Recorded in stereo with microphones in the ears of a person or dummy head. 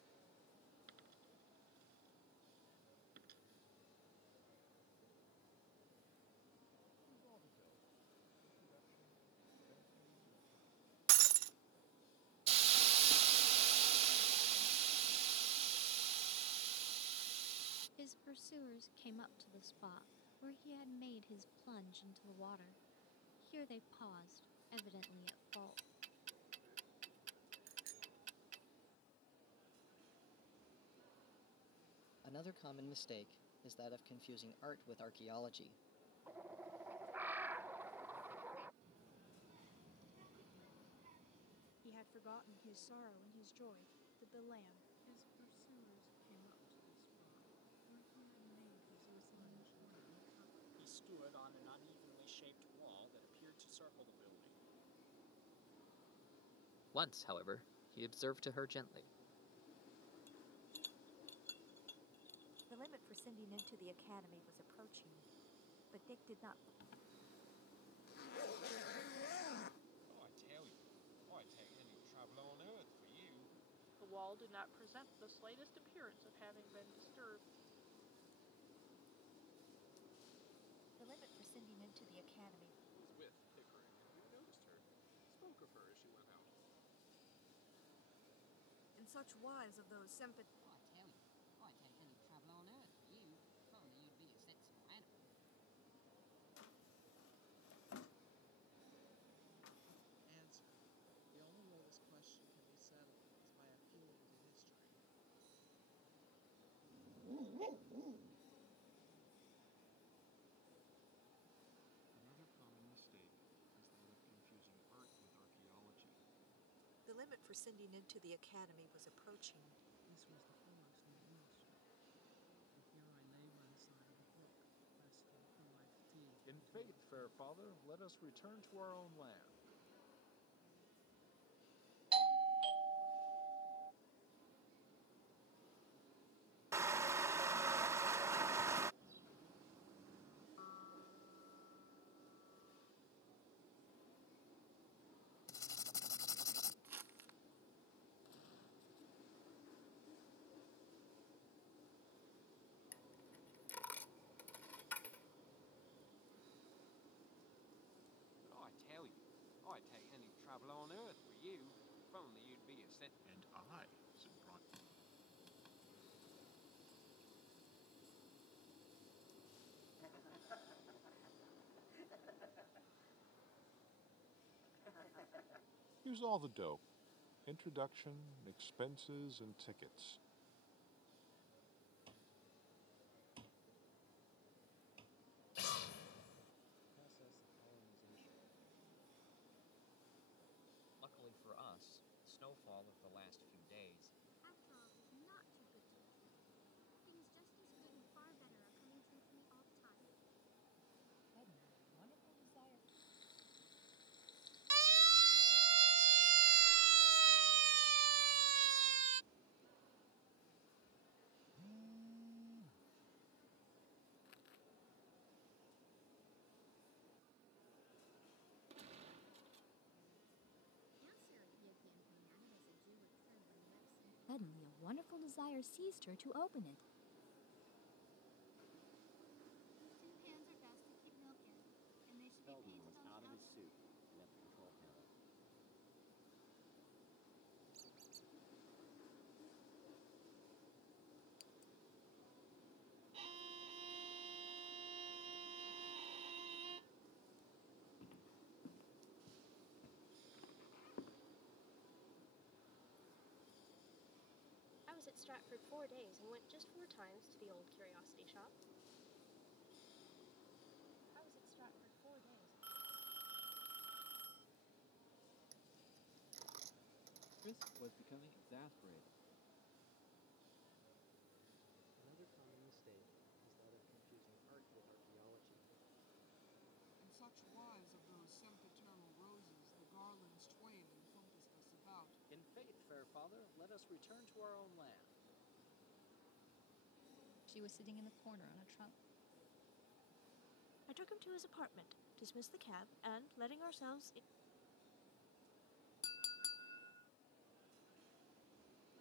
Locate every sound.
0.9 s a dropped coin: 60° right (ahead or behind)
7.1 s a man speaking: 20° left (ahead or behind)
11.1 s breaking glass: 50° right (ahead or behind)
12.5 s a hiss: 40° right (ahead or behind)
18.0 s a woman speaking: 55° left (ahead or behind)
24.8 s ticking: 40° right (ahead or behind)
27.7 s a bicycle bell: 85° right
32.2 s a man speaking: 30° left (ahead or behind)
36.3 s a bird: 10° right (ahead or behind)
38.8 s a child speaking: 40° right (ahead or behind)
41.8 s a woman speaking: 60° left (ahead or behind)
45.1 s a woman speaking: 55° left (ahead or behind)
49.0 s a woman speaking: 70° right (ahead or behind)
50.8 s a man speaking: 80° right
56.9 s a man speaking: 25° left (ahead or behind)
60.3 s a rattle: 15° left (ahead or behind)
62.7 s a woman speaking: 10° right (ahead or behind)
66.8 s a zipper: 55° left (ahead or behind)
70.0 s a man speaking: 45° right (ahead or behind)
74.0 s a woman speaking: 10° right (ahead or behind)
81.0 s a woman speaking: 5° right (ahead or behind)
82.9 s a man speaking: 50° left (ahead or behind)
89.0 s a woman speaking: 70° left (ahead or behind)
90.6 s a man speaking: 25° right (ahead or behind)
96.6 s a drawer: 80° left
100.3 s a woman speaking: 50° right (ahead or behind)
106.8 s a dog barking: 35° right (ahead or behind)
112.1 s a man speaking: 10° right (ahead or behind)
117.1 s a woman speaking: 85° right
120.1 s a woman speaking: 80° right
126.5 s a man speaking: 25° left (ahead or behind)
132.1 s a doorbell: 30° right (ahead or behind)
136.7 s crushing: 15° right (ahead or behind)
139.0 s a bird: 15° right (ahead or behind)
140.6 s a piano: 40° left (ahead or behind)
145.5 s writing: 20° left (ahead or behind)
146.8 s crumpling: 15° right (ahead or behind)
148.2 s a gunshot: 80° left
152.9 s a dropped coin: 15° left (ahead or behind)
158.4 s a man speaking: 5° left (ahead or behind)
163.2 s a man speaking: 5° right (ahead or behind)
164.7 s a running tap: centre (ahead or behind)
170.0 s laughter: 15° left (ahead or behind)
176.1 s a man speaking: 25° right (ahead or behind)
182.1 s an alarm clock: 30° right (ahead or behind)
185.6 s an explosion: 70° left (ahead or behind)
186.9 s a man speaking: 40° left (ahead or behind)
191.0 s a man speaking: 65° left (ahead or behind)
194.4 s a woman speaking: 20° left (ahead or behind)
201.3 s a woman speaking: 10° left (ahead or behind)
202.9 s frying: 25° left (ahead or behind)
204.7 s a siren: 15° right (ahead or behind); by 209.2 s 40° right (ahead or behind)
211.5 s a phone buzzing: 15° right (ahead or behind)
214.2 s crumpling: 60° left (ahead or behind)
218.7 s a gunshot: 35° right (ahead or behind)
221.0 s a woman speaking: 75° right (ahead or behind)
224.3 s a woman speaking: 45° left (ahead or behind)
230.0 s a woman speaking: 15° right (ahead or behind)
232.4 s a man speaking: 10° right (ahead or behind)
237.7 s a squeak: 65° right (ahead or behind)
241.4 s scissors: 45° left (ahead or behind)
243.1 s a violin: 35° right (ahead or behind)
248.0 s footsteps: 40° left (ahead or behind); by 251.2 s 60° left (ahead or behind)
254.9 s a woman speaking: 5° right (ahead or behind)
261.1 s a woman speaking: 25° right (ahead or behind)
262.6 s a phone ringing: 10° right (ahead or behind)
265.5 s a dropped coin: 40° right (ahead or behind)
267.4 s a man speaking: 45° left (ahead or behind)
272.0 s a man speaking: 55° right (ahead or behind)
277.0 s a woman speaking: 35° left (ahead or behind)
282.3 s a man speaking: 45° left (ahead or behind)
287.5 s a woman speaking: 45° left (ahead or behind)
290.9 s a woman speaking: 75° left (ahead or behind)
296.0 s a clink: 25° left (ahead or behind)